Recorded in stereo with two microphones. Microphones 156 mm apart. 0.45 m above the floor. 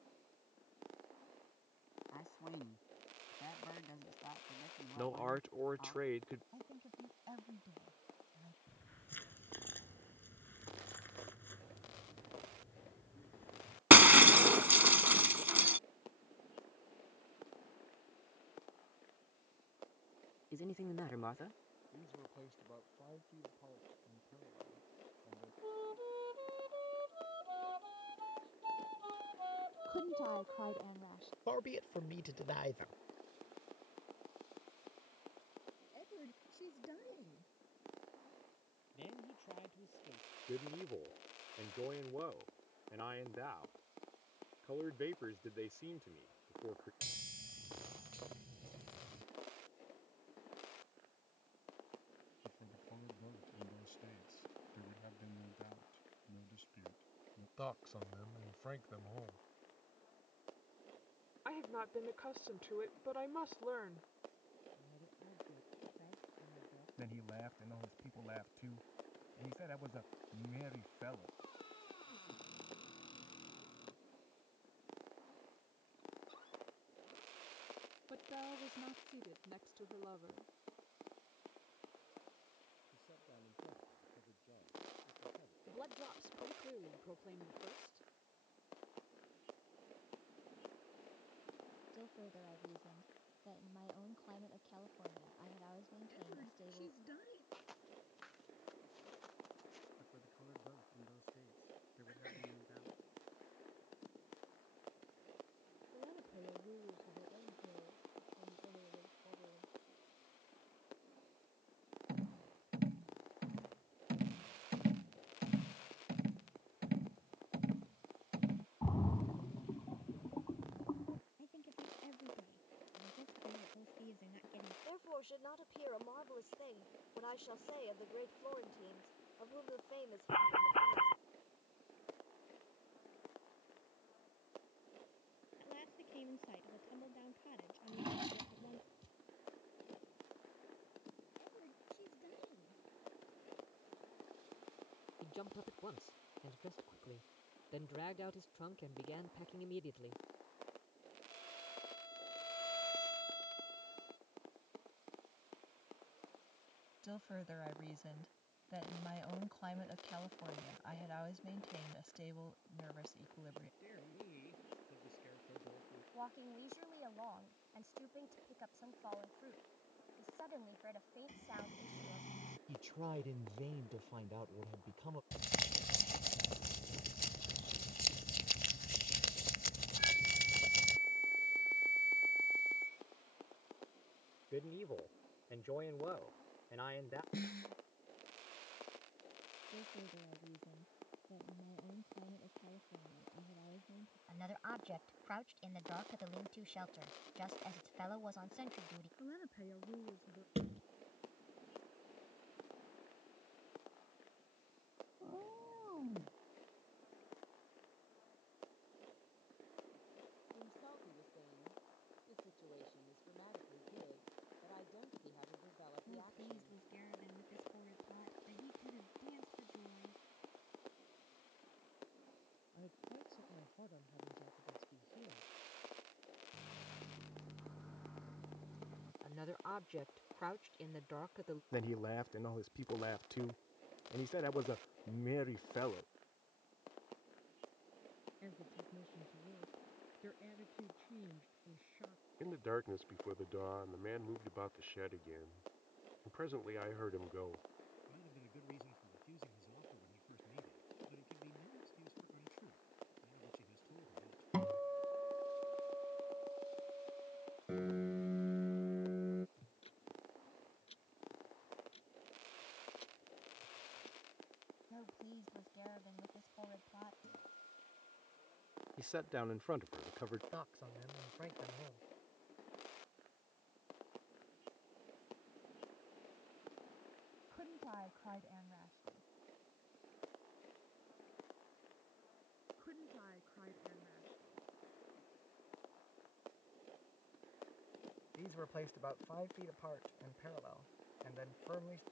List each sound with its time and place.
2.1 s a man speaking: 20° left (ahead or behind)
5.0 s a man speaking: 5° right (ahead or behind)
6.5 s a woman speaking: 30° right (ahead or behind)
8.7 s keys jangling: 15° left (ahead or behind)
13.9 s breaking glass: 10° right (ahead or behind)
20.5 s a man speaking: 15° left (ahead or behind)
21.9 s a man speaking: centre (ahead or behind)
25.6 s a flute: 30° right (ahead or behind)
29.9 s a woman speaking: 35° left (ahead or behind)
31.5 s a man speaking: 55° left (ahead or behind)
35.9 s a woman speaking: 20° left (ahead or behind)
38.9 s a man speaking: 45° left (ahead or behind)
40.5 s a man speaking: 15° right (ahead or behind)
47.0 s a chime: 65° right (ahead or behind)
52.4 s a man speaking: 65° left (ahead or behind)
57.6 s a man speaking: 5° left (ahead or behind)
61.5 s a woman speaking: 10° right (ahead or behind)
64.8 s a woman speaking: 70° left (ahead or behind)
67.0 s a man speaking: 15° right (ahead or behind)
71.4 s a squeak: 30° left (ahead or behind)
78.1 s a woman speaking: 30° right (ahead or behind)
82.9 s a man speaking: 70° left (ahead or behind)
85.7 s a woman speaking: 10° right (ahead or behind)
91.9 s a woman speaking: 5° right (ahead or behind)
96.1 s a woman speaking: 75° left (ahead or behind)
97.5 s footsteps: centre (ahead or behind)
100.0 s a man speaking: 15° left (ahead or behind)
102.1 s a sneeze: 70° left (ahead or behind)
105.9 s a woman speaking: 45° right (ahead or behind)
112.1 s a rattle: 75° right (ahead or behind)
118.8 s a splash: 25° left (ahead or behind)
121.4 s a woman speaking: 70° left (ahead or behind)
124.8 s a woman speaking: 35° left (ahead or behind)
130.3 s an alarm: 40° left (ahead or behind)
135.6 s a woman speaking: 60° left (ahead or behind)
137.9 s a drawer: 35° right (ahead or behind)
141.4 s a woman speaking: 80° left
145.2 s a man speaking: 35° left (ahead or behind)
151.3 s a violin: 25° left (ahead or behind)
157.0 s a woman speaking: 5° right (ahead or behind)
163.8 s a man speaking: 70° left (ahead or behind)
166.1 s a woman speaking: 20° right (ahead or behind)
171.3 s a hair dryer: 55° left (ahead or behind)
172.7 s a man speaking: 40° right (ahead or behind)
175.3 s crumpling: 65° left (ahead or behind)
180.0 s a flute: 60° left (ahead or behind)
184.5 s a man speaking: 20° left (ahead or behind)
187.3 s a snare drum: 80° left
189.7 s a woman speaking: 70° left (ahead or behind)
194.3 s a woman speaking: 5° right (ahead or behind)
199.2 s a woman speaking: 15° left (ahead or behind)
200.6 s a thud: 45° right (ahead or behind)
205.2 s a cat meowing: 20° right (ahead or behind)
210.5 s a woman speaking: 40° left (ahead or behind)
216.1 s a woman speaking: 70° left (ahead or behind)
222.7 s a woman speaking: 70° left (ahead or behind)
226.5 s a microwave: 5° left (ahead or behind)
229.2 s a woman speaking: 5° right (ahead or behind)
231.7 s a man speaking: 30° left (ahead or behind)
238.4 s a woman speaking: 10° right (ahead or behind)
242.4 s a man speaking: 10° right (ahead or behind)
248.1 s a man speaking: 70° left (ahead or behind)
254.5 s a guitar: 10° right (ahead or behind)
257.7 s a piano: 5° right (ahead or behind)
259.6 s ticking: 40° left (ahead or behind)
264.9 s a woman speaking: 25° left (ahead or behind)
267.2 s a guitar: 45° left (ahead or behind)
269.0 s a man speaking: 10° right (ahead or behind)
270.5 s a man speaking: 10° right (ahead or behind)
277.5 s a woman speaking: 20° right (ahead or behind)
282.8 s a woman speaking: 15° right (ahead or behind)
288.4 s a man speaking: 15° left (ahead or behind)